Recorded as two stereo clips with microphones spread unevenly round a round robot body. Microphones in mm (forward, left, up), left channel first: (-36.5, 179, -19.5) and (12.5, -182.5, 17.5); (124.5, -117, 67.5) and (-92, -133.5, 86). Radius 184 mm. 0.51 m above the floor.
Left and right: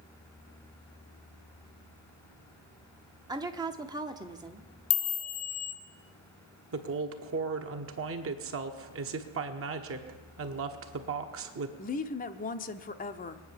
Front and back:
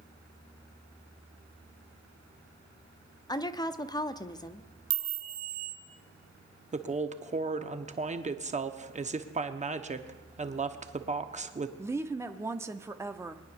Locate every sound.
3.3 s a woman speaking: 5° right, 0.8 m
4.9 s a chime: 145° left, 1.4 m
6.7 s a woman speaking: 125° right, 1.3 m
11.8 s a woman speaking: 110° left, 0.7 m